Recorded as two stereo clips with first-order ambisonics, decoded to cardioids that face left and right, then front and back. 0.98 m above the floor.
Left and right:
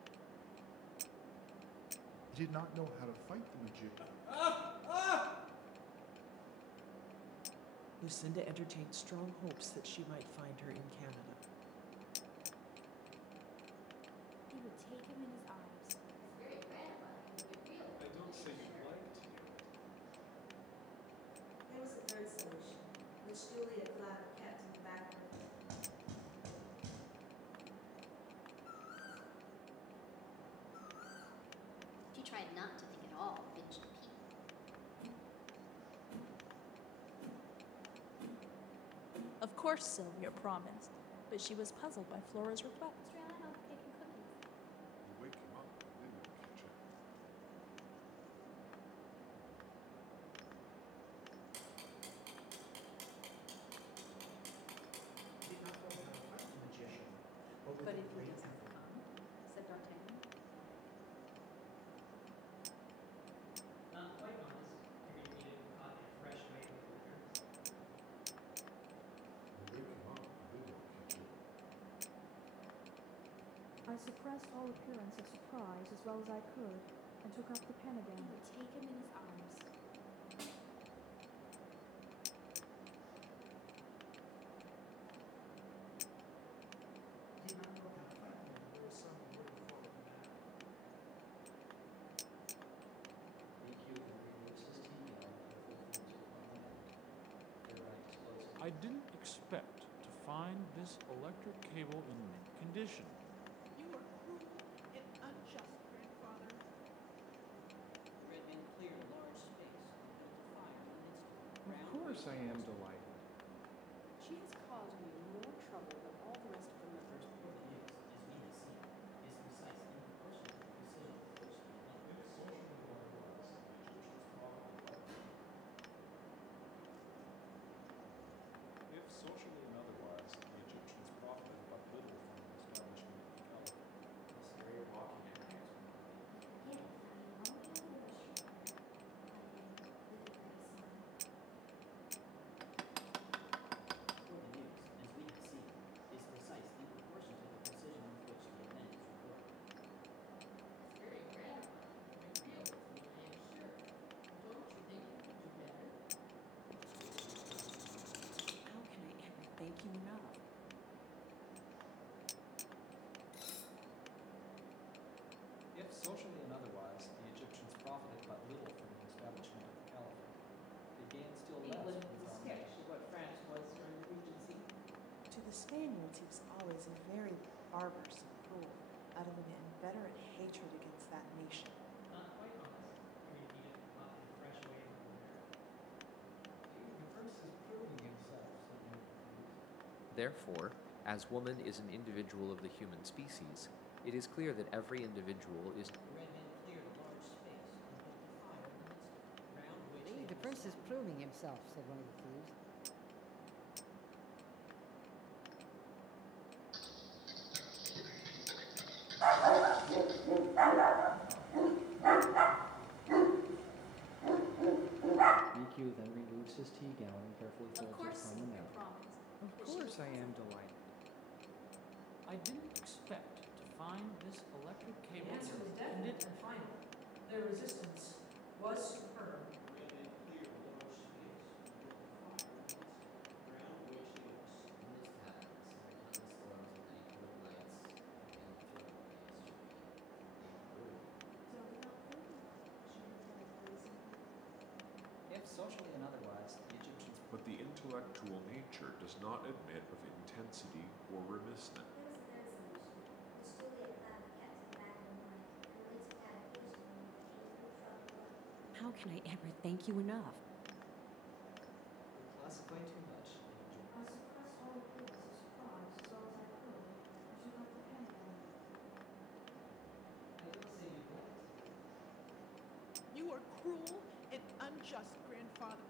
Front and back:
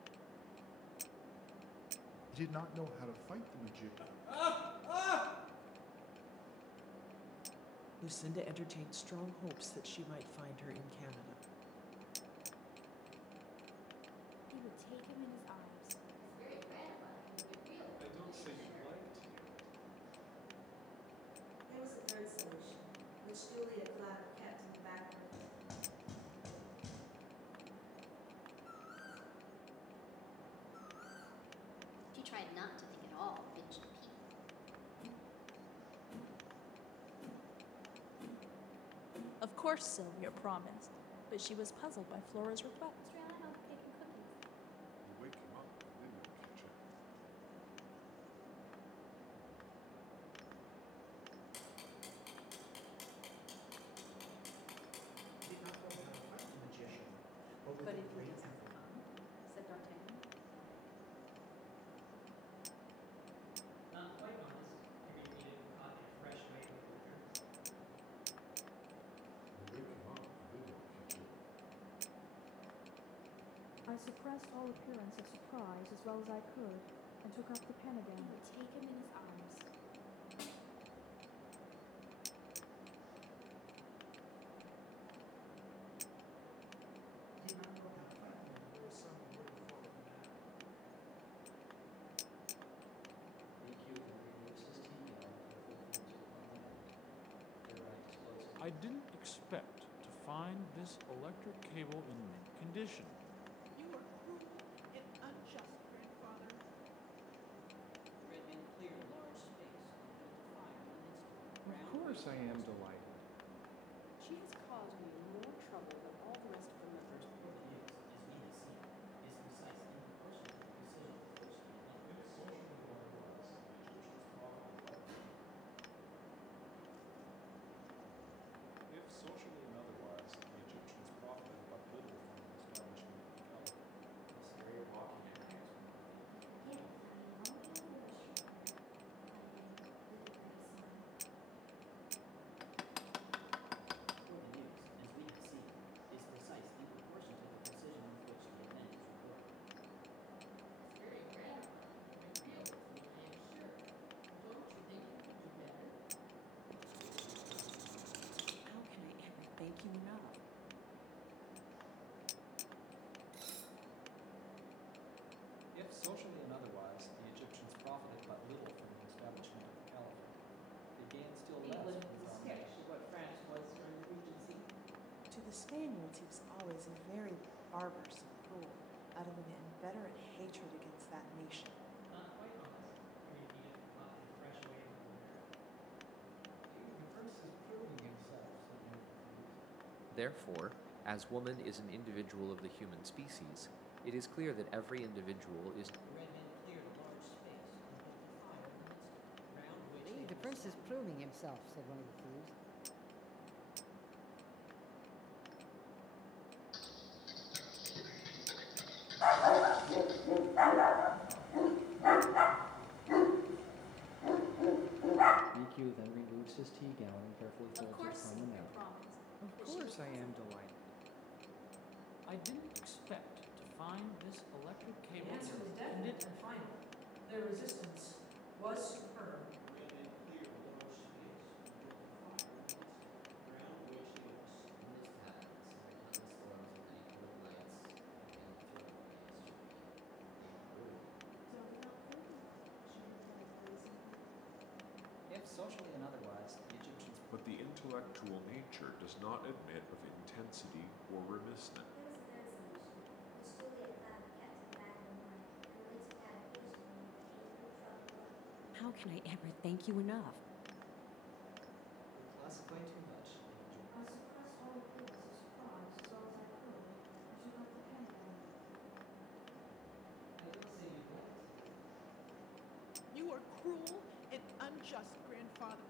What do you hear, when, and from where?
2.3 s a man speaking: 50° right, 0.6 m; by 3.9 s 115° right, 1.8 m
4.0 s a scream: 45° left, 2 m
8.0 s a woman speaking: 85° right, 0.8 m
14.5 s a woman speaking: 5° right, 1.5 m
16.2 s a woman speaking: 145° right, 9 m
18.0 s a man speaking: 105° left, 3.5 m
21.7 s a woman speaking: 175° right, 9.5 m
25.3 s knocking: 75° right, 4 m
28.6 s a bird: 80° left, 1.8 m
32.1 s a woman speaking: 35° left, 2.5 m
35.0 s a whoosh: 90° right, 3 m
39.4 s a woman speaking: 40° left, 0.5 m
43.0 s a woman speaking: 175° left, 1.1 m
45.0 s a man speaking: 140° right, 1.4 m
51.5 s ticking: 70° right, 4.5 m
55.4 s a man speaking: 140° right, 3.5 m
57.8 s a woman speaking: 65° left, 1.9 m
63.9 s a man speaking: straight behind, 6.5 m
69.5 s a man speaking: 80° right, 3.5 m
73.9 s a woman speaking: 30° right, 0.7 m
78.2 s a woman speaking: 15° left, 1.7 m
80.4 s a snare drum: 30° right, 3 m
87.4 s a man speaking: 155° left, 8.5 m
88.7 s a man speaking: 75° left, 3 m
93.6 s a man speaking: 60° right, 8 m
98.6 s a man speaking: 60° right, 0.5 m
103.8 s a woman speaking: 145° right, 1.7 m
108.2 s a man speaking: 80° left, 2 m
111.7 s a man speaking: 165° right, 0.9 m
114.2 s a woman speaking: 15° right, 2.0 m
117.4 s a man speaking: 165° right, 9 m
122.0 s a man speaking: 115° right, 6.5 m
125.0 s a whoosh: 170° right, 8.5 m
128.9 s a man speaking: 115° left, 2 m
134.3 s a man speaking: 160° left, 8 m
136.3 s a woman speaking: 150° left, 7.5 m
142.6 s hammering: 55° right, 0.6 m
144.3 s a man speaking: 175° left, 2 m
150.8 s a woman speaking: 145° left, 9 m
156.7 s writing: 160° left, 1.0 m
158.7 s a woman speaking: 165° right, 1.2 m
163.3 s dishes clattering: 140° left, 1.2 m
165.7 s a man speaking: 175° left, 2 m
171.6 s a woman speaking: 145° left, 2 m
175.3 s a woman speaking: 100° right, 1.2 m
182.1 s a man speaking: 145° left, 3.5 m
186.7 s a man speaking: 150° left, 5 m
190.1 s a man speaking: 130° left, 0.5 m
196.1 s a man speaking: 25° left, 4 m
200.0 s a man speaking: 105° right, 0.5 m
206.7 s typing on a keyboard: 50° right, 5.5 m
209.2 s a dog barking: 50° right, 1.2 m
215.5 s a man speaking: 20° right, 0.8 m
217.8 s a woman speaking: 20° left, 3 m
219.4 s a man speaking: 85° left, 0.6 m
222.2 s a man speaking: 25° right, 1.3 m
225.1 s a woman speaking: 125° right, 7.5 m
229.6 s a man speaking: 155° left, 8.5 m
234.8 s a man speaking: 155° right, 3 m
241.5 s a woman speaking: 15° right, 1.9 m
245.3 s a man speaking: 120° right, 2.5 m
247.3 s a man speaking: 25° right, 1.2 m
251.9 s a woman speaking: 125° right, 6 m
258.7 s a woman speaking: 30° right, 0.5 m
262.2 s a man speaking: 145° left, 3 m
263.9 s a woman speaking: 150° left, 9.5 m
270.4 s a man speaking: 160° right, 6.5 m
273.1 s a woman speaking: 20° left, 0.7 m